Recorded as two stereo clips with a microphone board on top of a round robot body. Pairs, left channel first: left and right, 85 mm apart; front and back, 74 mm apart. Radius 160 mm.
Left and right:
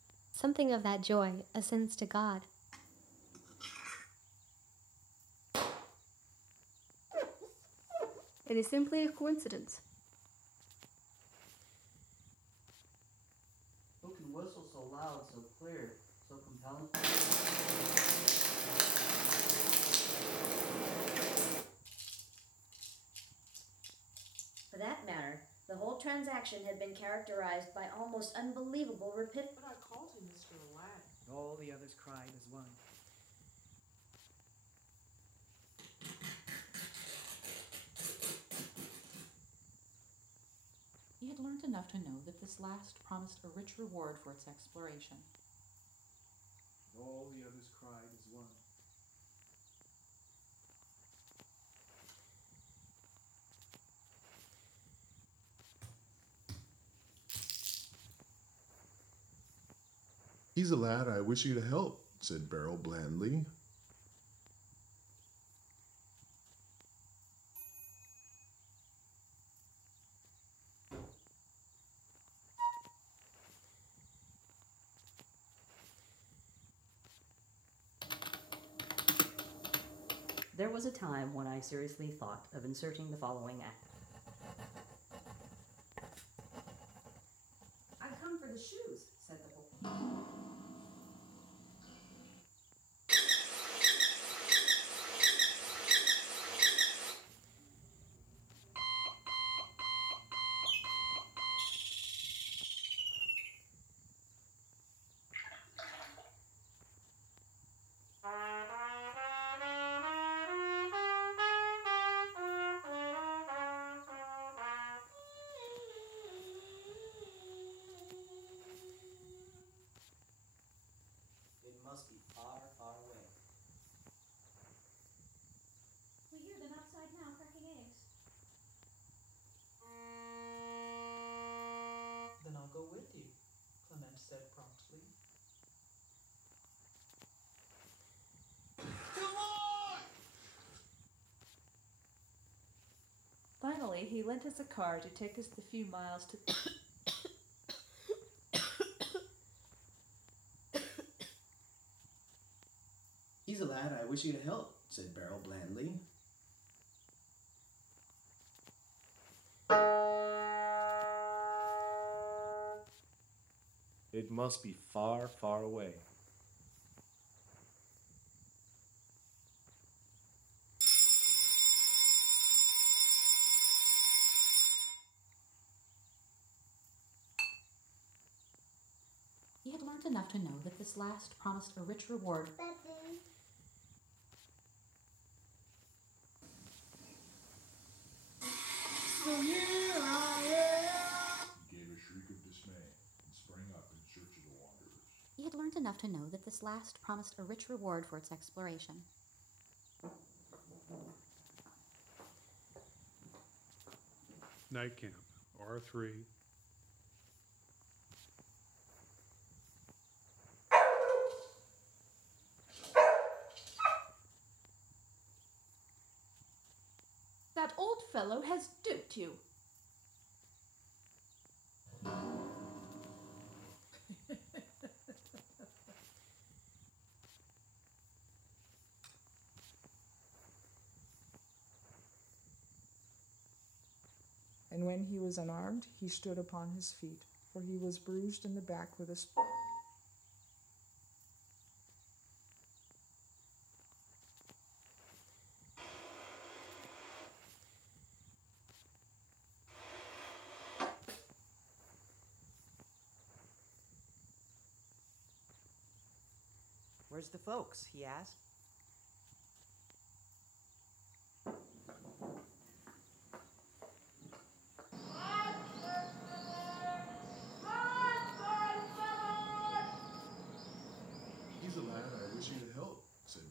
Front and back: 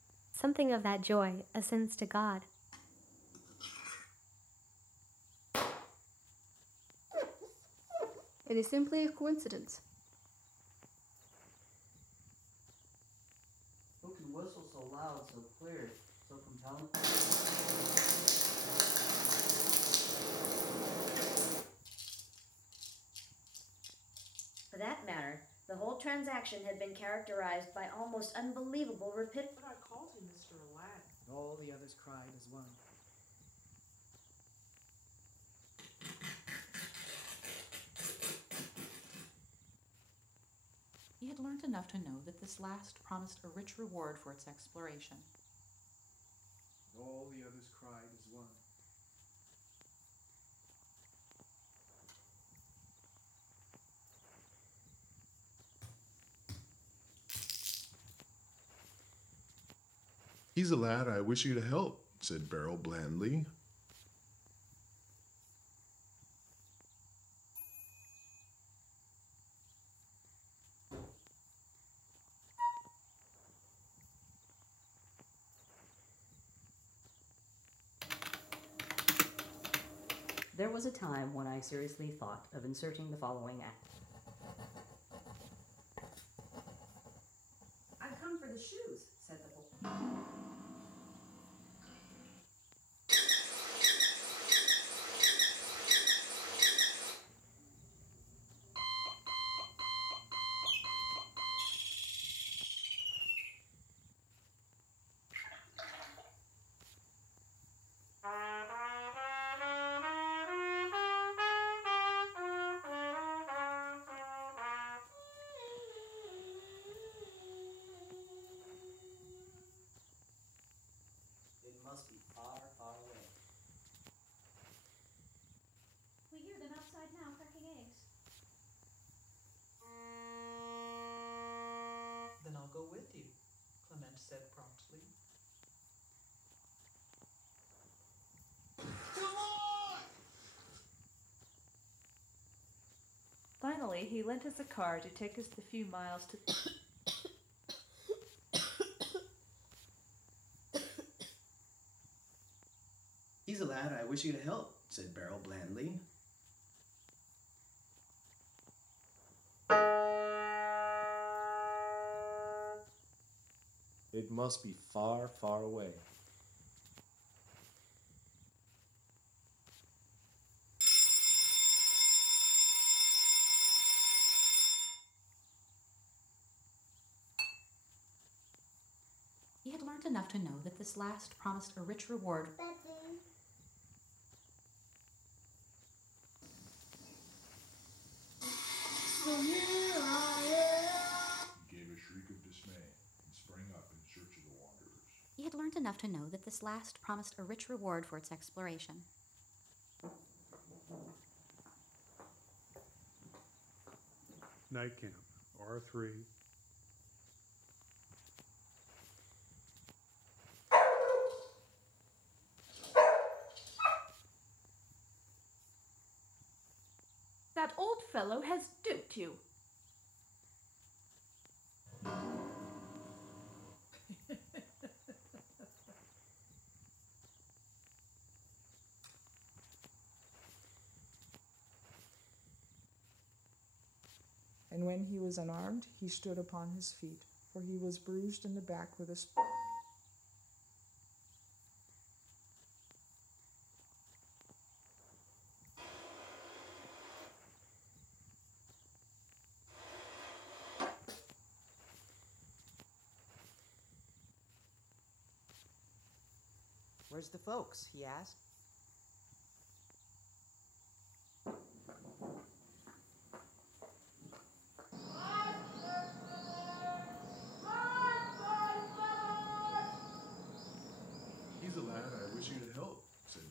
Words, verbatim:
Something of that joy ascends to God. It is simply a coincidence. Who can whistle so loud, so clear, so compelling? For that matter, the whole transaction had been characterized by almost unbelievable rapidity. But I called him Mister Aladdin. All the others cried as one. He had learned enough to know that this last promised a rich reward for its exploration. All the others cried as one. He's a lad I wish you to help, said Beryl blandly. There was a time when I seriously thought of inserting the following act. I've come for the shoes, said the boy. Must be far, far away. We hear them outside now cracking eggs. Then I'll go with you, Clement said promptly. Come on! Finally, he lent us a car to take us the few miles to... He's a lad I wish you to help, said Beryl blandly. It must be far, far away. He had learned enough to know that this last promised a rich reward. Daddy. So here I am. He gave a shriek of dismay and sprang up in search of the wanderers. He had learned enough to know that this last promised a rich reward for its exploration. Night Camp, R three. That old fellow has duped you. And when he was unarmed, he stood upon his feet, for he was bruised in the back with a spear. Where's the folks? He asked. He's a lad I wish you to help, said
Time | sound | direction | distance
0.3 | a woman speaking | 115° right | 0.5 m
2.7 | cutlery clinking | 5° left | 0.7 m
5.5 | an explosion | 70° right | 1.8 m
7.1 | a squeak | 145° right | 1.0 m
8.5 | a woman speaking | 145° left | 0.9 m
14.0 | a man speaking | 145° left | 5.5 m
16.9 | dripping | 165° right | 1.7 m
21.9 | chewing | 25° left | 1.7 m
24.7 | a woman speaking | 70° right | 2.5 m
29.6 | a woman speaking | 55° left | 3 m
31.2 | a man speaking | 20° right | 1.4 m
35.8 | tearing paper | 105° right | 5.5 m
41.2 | a woman speaking | 90° right | 1.3 m
46.9 | a man speaking | 85° left | 2 m
52.1 | a finger snap | 135° right | 8 m
55.8 | footsteps | 35° right | 1.2 m
57.3 | crumpling | 95° right | 1.3 m
60.6 | a man speaking | 95° right | 0.9 m
67.5 | a chime | 175° right | 5 m
70.9 | a gunshot | straight behind | 6 m
72.6 | a flute | 115° right | 2 m
78.0 | typing on a keyboard | 95° left | 0.5 m
80.5 | a woman speaking | 45° right | 1.5 m
83.8 | writing | 5° right | 1.2 m
88.0 | a woman speaking | 125° right | 7 m
89.7 | dripping | 105° left | 1.0 m
93.1 | an alarm | 165° right | 3.5 m
97.3 | an alarm clock | 155° right | 6.5 m
100.7 | a bird | 140° right | 1.8 m
105.3 | a splash | 135° left | 2.5 m
108.2 | a trumpet | 115° right | 4.5 m
115.1 | singing | 135° right | 8 m
121.6 | a man speaking | 130° right | 8 m
126.3 | a woman speaking | 100° right | 3.5 m
129.8 | a violin | 130° right | 8.5 m
132.4 | a woman speaking | 90° left | 4.5 m
138.8 | a shout | 150° right | 4.5 m
143.6 | a woman speaking | 70° right | 1.8 m
146.5 | a cough | 165° left | 0.7 m
153.5 | a man speaking | 100° left | 2.5 m
159.7 | a piano | 110° left | 3.5 m
164.1 | a man speaking | 160° right | 1.2 m
170.8 | a fire alarm | 105° right | 3 m
177.4 | a clink | 175° right | 1.4 m
179.7 | a woman speaking | 85° left | 2 m
182.6 | a child speaking | 40° left | 1.7 m
186.4 | singing | 25° right | 1.9 m
191.6 | a man speaking | 100° left | 2.5 m
195.4 | a woman speaking | 85° right | 0.9 m
200.0 | footsteps | 135° right | 4.5 m
204.7 | a man speaking | 170° left | 0.8 m
210.7 | a dog barking | 10° right | 1.8 m
217.6 | a woman speaking | 115° right | 0.9 m
221.9 | dripping | 75° left | 1.3 m
223.9 | a giggle | 45° left | 0.9 m
229.0 | a finger snap | 170° right | 6.5 m
234.7 | a woman speaking | 140° left | 0.7 m
239.4 | a piano | 90° left | 1.8 m
245.8 | a drawer | 170° left | 3 m
251.1 | a snare drum | 20° left | 1.3 m
257.1 | a man speaking | 35° right | 0.9 m
261.5 | footsteps | 155° right | 2.5 m
264.9 | a shout | 170° left | 1.9 m
271.6 | a man speaking | 120° right | 2.5 m